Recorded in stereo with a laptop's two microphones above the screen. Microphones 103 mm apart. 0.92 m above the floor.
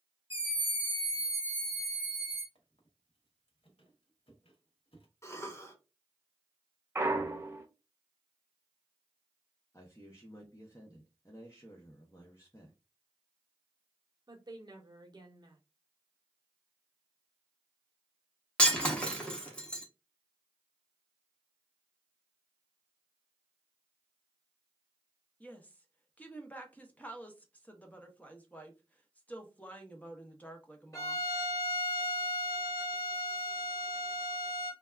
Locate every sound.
0.3 s a scream: 60° left (ahead or behind), 1.1 m; by 2.5 s 30° right (ahead or behind), 0.9 m
2.5 s a squeak: 70° left (ahead or behind), 0.8 m
5.2 s a cough: 25° left (ahead or behind), 1.1 m
7.0 s a clunk: 25° right (ahead or behind), 0.5 m
9.7 s a man speaking: 30° left (ahead or behind), 0.5 m
14.3 s a woman speaking: 45° right (ahead or behind), 0.7 m
18.6 s breaking glass: 10° left (ahead or behind), 0.6 m
25.4 s a woman speaking: 15° left (ahead or behind), 0.5 m
30.9 s a violin: 30° left (ahead or behind), 1.3 m